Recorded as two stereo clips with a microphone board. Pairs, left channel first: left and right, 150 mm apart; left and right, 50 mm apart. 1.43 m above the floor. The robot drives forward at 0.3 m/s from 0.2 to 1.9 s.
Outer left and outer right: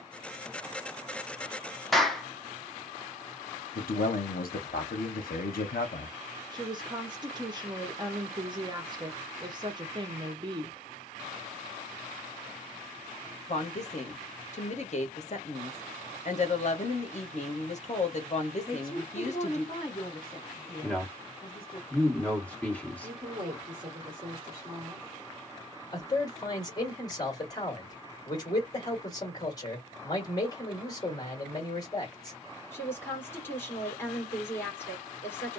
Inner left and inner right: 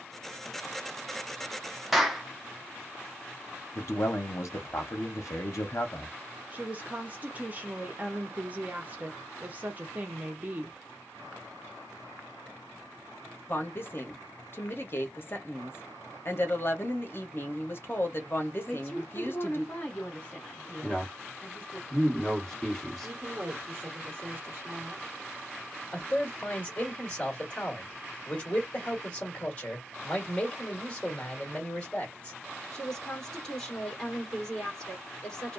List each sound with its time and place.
1.9 s a clap: centre (ahead or behind), 0.7 m
3.8 s a man speaking: 75° left (ahead or behind), 0.6 m
6.5 s a woman speaking: 30° right (ahead or behind), 0.5 m
13.5 s a woman speaking: 50° left (ahead or behind), 0.9 m
18.7 s a woman speaking: 30° left (ahead or behind), 0.9 m
20.8 s a man speaking: 10° left (ahead or behind), 1.6 m
23.0 s a woman speaking: 25° right (ahead or behind), 1.2 m
25.9 s a man speaking: 25° left (ahead or behind), 1.7 m
32.7 s a woman speaking: 15° left (ahead or behind), 1.8 m